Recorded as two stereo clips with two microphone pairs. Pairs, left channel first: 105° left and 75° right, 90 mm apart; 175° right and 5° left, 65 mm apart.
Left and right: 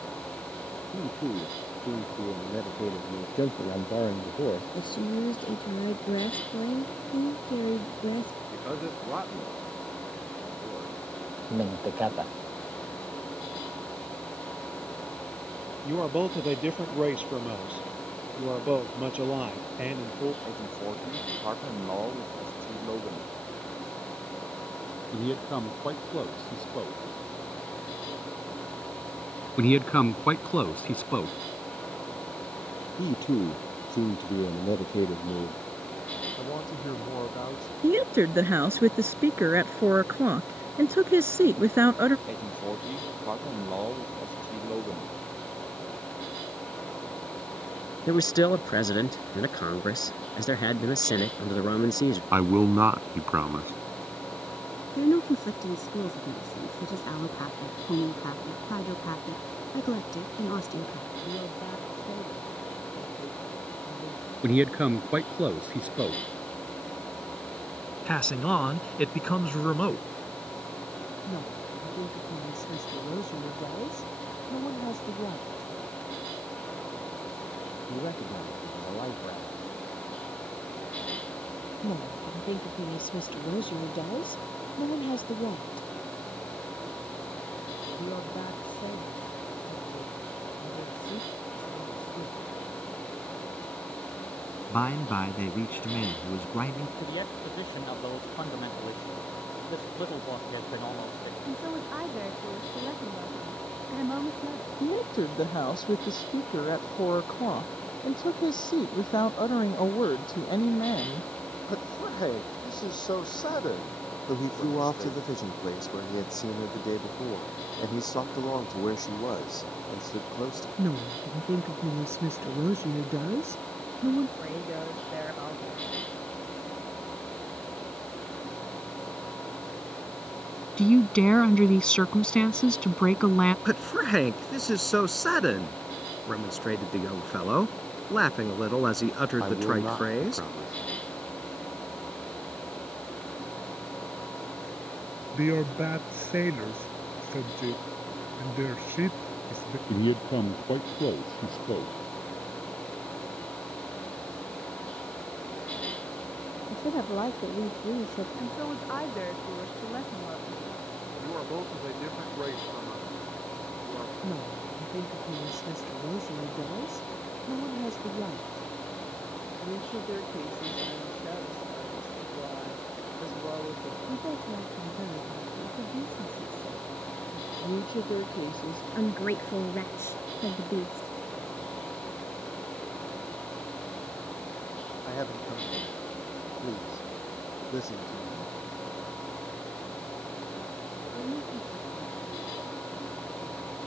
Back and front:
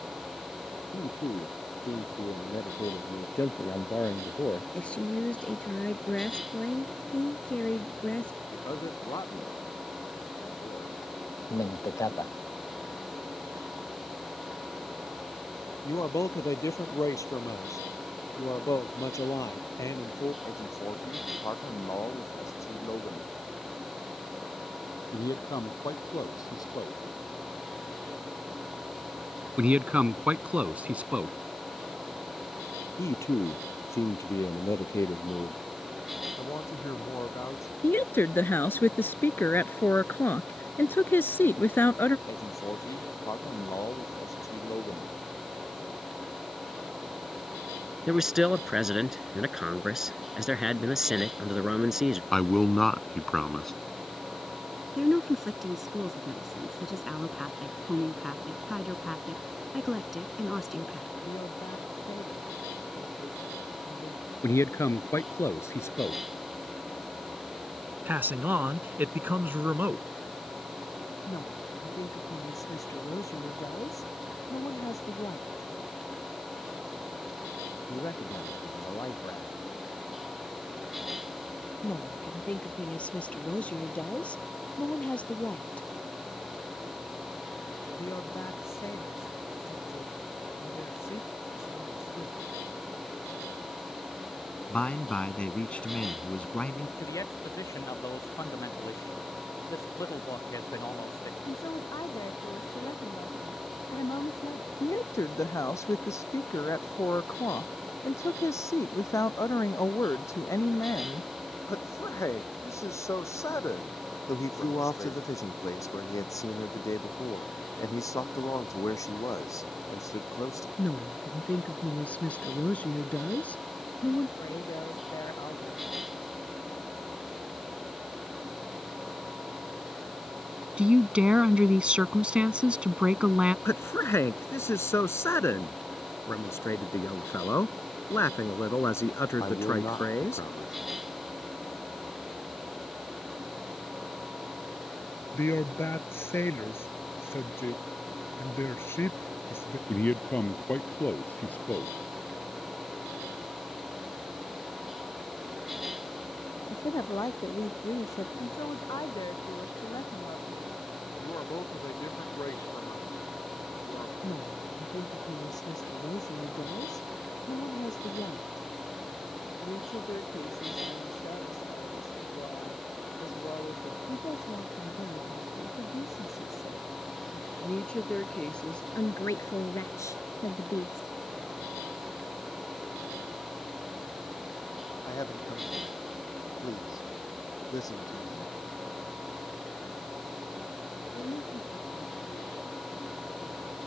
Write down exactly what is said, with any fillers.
Hmm, curious. Seems to be in meditative mood. Gently, I'm borrowing the horse. If she used a dry grass plank, he carried grass. Because it's rotten. Mentecata. You are both of a different race from us. You are both much alike and important. eighteen forty, Parker and Law with S T Logan. When he had come quite close, he spoke. When he had come quite close, he spoke. He, too, seemed to be in a meditative mood. I want to hear more about you. He entered the house with the speaker at four o'clock and took his seat without utter... eighteen forty, Parker and Law with S T Logan. There was still a president and a Congress, as there had been a Senate under the Roman Caesar. I will not, he promised. There are no conflicting schools of medicine, such as allopathic, homeopathic, hydropathic, eclectic, and osteopathic. We are back famous, Doctor When he had come quite close, he spoke. Passing on, it becomes remote. No, I think if you use Sister Rosemary Wells, no one has the right. He recognized it as a life raft. No, but I think if we use Mister Rosier does, no one has the right. We are back famous, Doctor Inversi is very strict. By and by they reached a man who was grinding to the exposition of those fundamental issues. This little book has been almost finished. And so was I very foolish to let him welcome us at a moment's notice. He entered the house with the speaker at four o'clock and took his seat without uttering a word to any man. But Fred, this is so sudden. So he flew off to the fishing place where he had seen her the day before, and he stalked along to where she was, and stood close to her. No one can think of me as Mister Rosier does. No one... Where he goes, there I'll go. Do you dare, under these circumstances, to break a lamp? But Frank, this is so sudden, remonstrated the young fellow, laughing a little as he uttered I the trite not, phrase. Promise. They are bad sailors, said Dick, and their ship is... When he had come quite close, he spoke. I should have liked at least these, but... And so was I very foolish to let him welcome us. You are both of a different race from us. You are... No, but I think if you use Mister Rosier does, no one has the right. In each of their cases, I am satisfied as to why, as well as the... You both welcome her, Doctor, for decency's sake. In each of their cases... Ungrateful wretch, said the beast. I haven't come for that. Please, listen to me. There are no conflicting schools, such as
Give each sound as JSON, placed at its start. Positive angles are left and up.
{"t": 0.9, "sound": "a man speaking", "azimuth_deg": -170}
{"t": 3.4, "sound": "a man speaking", "azimuth_deg": 135}
{"t": 4.7, "sound": "a woman speaking", "azimuth_deg": 115}
{"t": 8.5, "sound": "a man speaking", "azimuth_deg": -155}
{"t": 11.5, "sound": "a man speaking", "azimuth_deg": -145}
{"t": 15.8, "sound": "a man speaking", "azimuth_deg": -150}
{"t": 20.4, "sound": "a man speaking", "azimuth_deg": -140}
{"t": 25.1, "sound": "a man speaking", "azimuth_deg": -175}
{"t": 29.6, "sound": "a man speaking", "azimuth_deg": 45}
{"t": 33.0, "sound": "a man speaking", "azimuth_deg": 140}
{"t": 36.4, "sound": "a man speaking", "azimuth_deg": 145}
{"t": 37.8, "sound": "a woman speaking", "azimuth_deg": -130}
{"t": 42.3, "sound": "a man speaking", "azimuth_deg": -150}
{"t": 48.1, "sound": "a man speaking", "azimuth_deg": 85}
{"t": 52.3, "sound": "a man speaking", "azimuth_deg": -95}
{"t": 55.0, "sound": "a woman speaking", "azimuth_deg": 85}
{"t": 61.2, "sound": "a man speaking", "azimuth_deg": 160}
{"t": 64.4, "sound": "a man speaking", "azimuth_deg": -145}
{"t": 68.0, "sound": "a man speaking", "azimuth_deg": 35}
{"t": 71.3, "sound": "a woman speaking", "azimuth_deg": 150}
{"t": 77.9, "sound": "a man speaking", "azimuth_deg": 140}
{"t": 81.8, "sound": "a woman speaking", "azimuth_deg": 115}
{"t": 88.0, "sound": "a man speaking", "azimuth_deg": 135}
{"t": 94.7, "sound": "a man speaking", "azimuth_deg": 145}
{"t": 97.0, "sound": "a man speaking", "azimuth_deg": 145}
{"t": 101.5, "sound": "a woman speaking", "azimuth_deg": -150}
{"t": 104.8, "sound": "a woman speaking", "azimuth_deg": 140}
{"t": 111.7, "sound": "a man speaking", "azimuth_deg": 140}
{"t": 114.3, "sound": "a man speaking", "azimuth_deg": 150}
{"t": 120.8, "sound": "a woman speaking", "azimuth_deg": -120}
{"t": 124.4, "sound": "a man speaking", "azimuth_deg": -150}
{"t": 130.8, "sound": "a woman speaking", "azimuth_deg": 40}
{"t": 133.7, "sound": "a man speaking", "azimuth_deg": -165}
{"t": 139.4, "sound": "a man speaking", "azimuth_deg": -160}
{"t": 145.3, "sound": "a man speaking", "azimuth_deg": -135}
{"t": 149.9, "sound": "a man speaking", "azimuth_deg": 120}
{"t": 156.7, "sound": "a woman speaking", "azimuth_deg": 150}
{"t": 158.4, "sound": "a woman speaking", "azimuth_deg": 180}
{"t": 161.2, "sound": "a man speaking", "azimuth_deg": -145}
{"t": 164.2, "sound": "a woman speaking", "azimuth_deg": -160}
{"t": 169.6, "sound": "a woman speaking", "azimuth_deg": -150}
{"t": 174.1, "sound": "a woman speaking", "azimuth_deg": -145}
{"t": 177.6, "sound": "a woman speaking", "azimuth_deg": 110}
{"t": 178.9, "sound": "a woman speaking", "azimuth_deg": 165}
{"t": 185.1, "sound": "a man speaking", "azimuth_deg": 165}
{"t": 191.1, "sound": "a woman speaking", "azimuth_deg": -160}